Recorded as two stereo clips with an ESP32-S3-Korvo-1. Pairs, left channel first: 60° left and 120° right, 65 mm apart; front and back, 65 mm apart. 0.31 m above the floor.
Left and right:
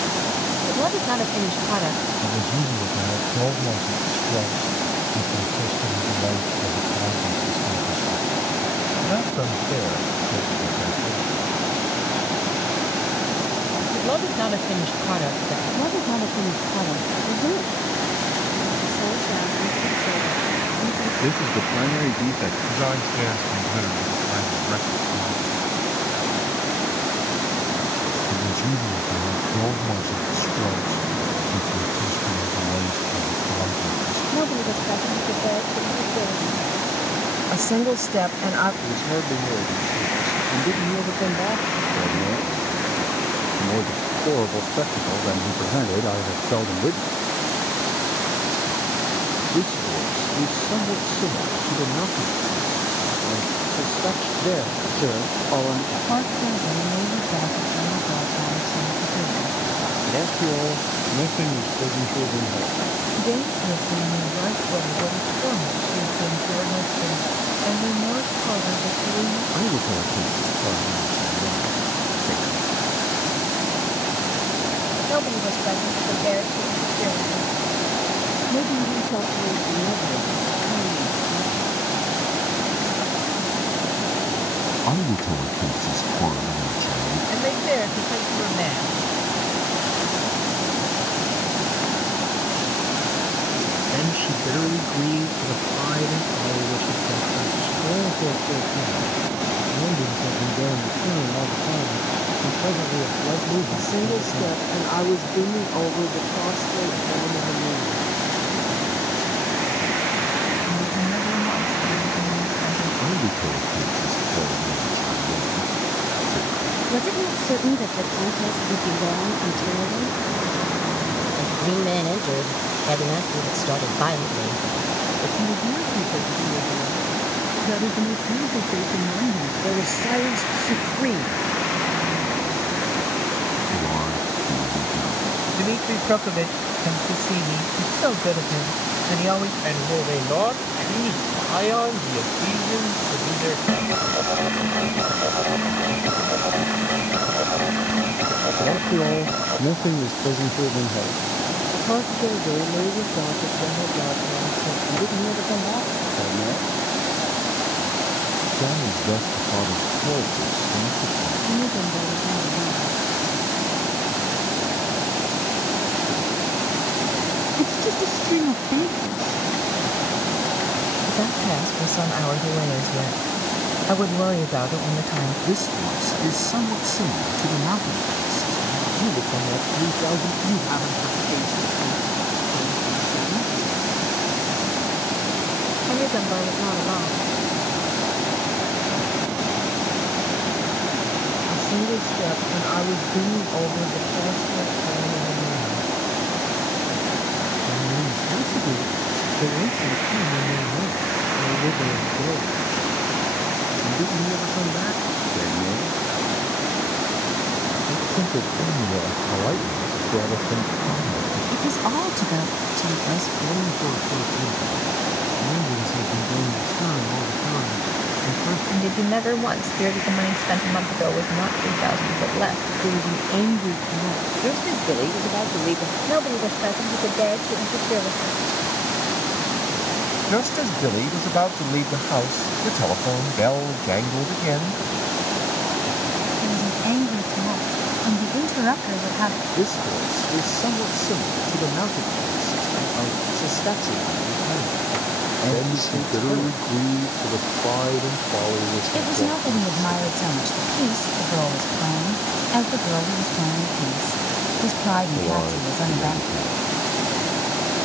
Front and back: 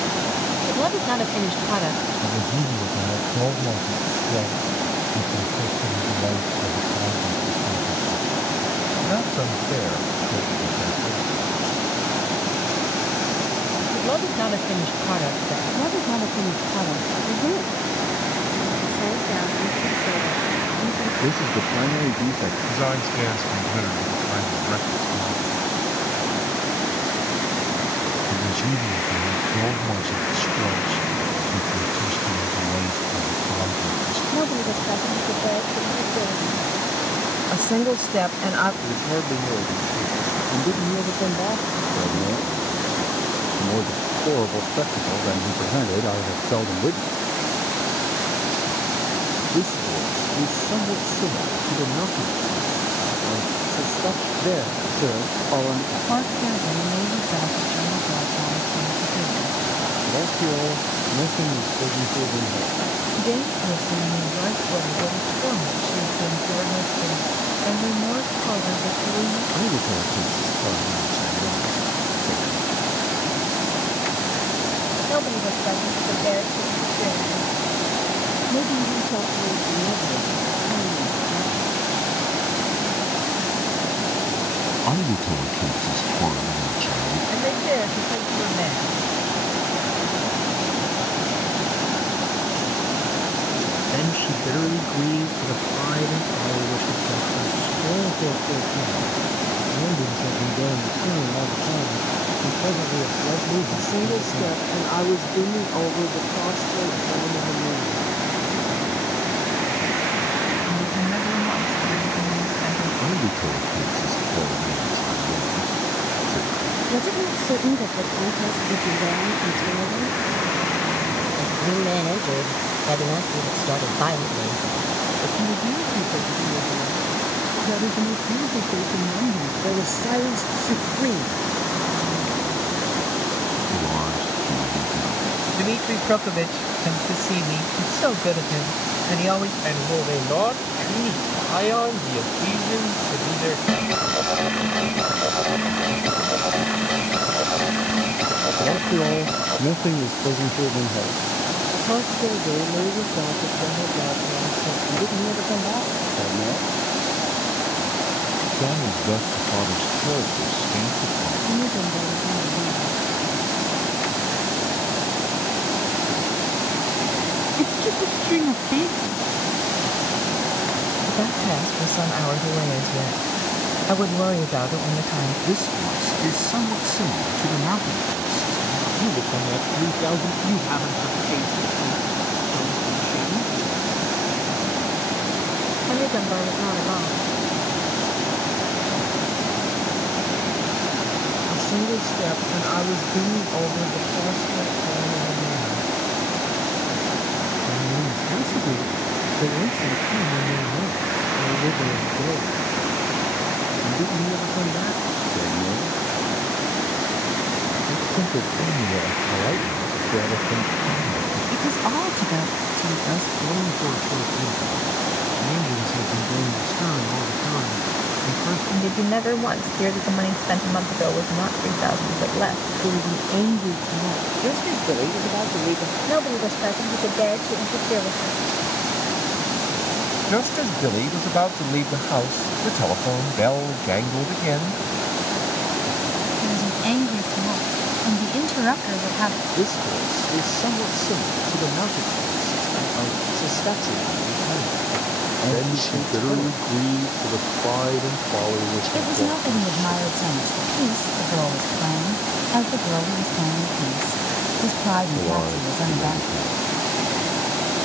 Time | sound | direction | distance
0.7 | a woman speaking | 100° right | ?
2.2 | a man speaking | 160° left | ?
9.1 | a man speaking | 50° left | ?
13.9 | a woman speaking | 30° right | ?
15.7 | a woman speaking | 50° left | ?
17.2 | a woman speaking | 70° left | ?
21.2 | a man speaking | 170° left | ?
22.7 | a man speaking | 65° right | ?
28.3 | a man speaking | 85° left | ?
34.3 | a woman speaking | 30° left | ?
37.5 | a woman speaking | 115° right | ?
38.8 | a man speaking | 45° left | ?
40.5 | a man speaking | 10° left | ?
43.6 | a man speaking | 25° left | ?
49.5 | a man speaking | 130° left | ?
54.4 | a man speaking | 125° left | ?
56.0 | a woman speaking | 60° left | ?
60.1 | a man speaking | 165° left | ?
63.2 | a woman speaking | 90° right | ?
69.5 | a man speaking | 170° right | ?
75.1 | a woman speaking | 30° right | ?
78.5 | a woman speaking | 25° left | ?
84.9 | a man speaking | 70° left | ?
87.3 | a man speaking | 150° left | ?
93.9 | a man speaking | 60° right | ?
97.8 | a man speaking | 15° left | ?
103.7 | a woman speaking | 30° left | ?
110.7 | a woman speaking | 80° left | ?
113.0 | a man speaking | 150° right | ?
116.9 | a woman speaking | 140° left | ?
121.4 | a woman speaking | 145° left | ?
125.4 | a woman speaking | 160° left | ?
129.6 | a man speaking | 145° left | ?
133.7 | a man speaking | 105° left | ?
135.6 | a man speaking | 100° right | ?
139.6 | a man speaking | 60° right | ?
143.7 | an alarm | 115° right | ?
148.6 | a man speaking | 40° left | ?
151.7 | a woman speaking | 125° left | ?
154.9 | a man speaking | 85° left | ?
158.5 | a man speaking | 75° left | ?
161.5 | a woman speaking | 140° left | ?
167.6 | a woman speaking | 120° right | ?
171.1 | a woman speaking | 35° left | ?
175.5 | a man speaking | 105° right | ?
179.0 | a man speaking | 85° left | ?
180.4 | a woman speaking | 45° left | ?
185.9 | a woman speaking | 175° right | ?
191.5 | a woman speaking | 80° left | ?
197.7 | a man speaking | 145° right | ?
203.8 | a man speaking | 5° right | ?
207.9 | a man speaking | 5° right | ?
211.5 | a woman speaking | 125° right | ?
213.4 | a man speaking | 80° left | ?
218.7 | a woman speaking | 25° right | ?
222.8 | a woman speaking | 120° left | ?
224.4 | a man speaking | 135° left | ?
226.1 | a woman speaking | 75° right | ?
230.3 | a man speaking | 40° left | ?
236.4 | a woman speaking | 85° right | ?
239.6 | a man speaking | 20° left | ?
245.5 | a man speaking | 85° left | ?
248.9 | a woman speaking | 135° left | ?
255.2 | a man speaking | 35° left | ?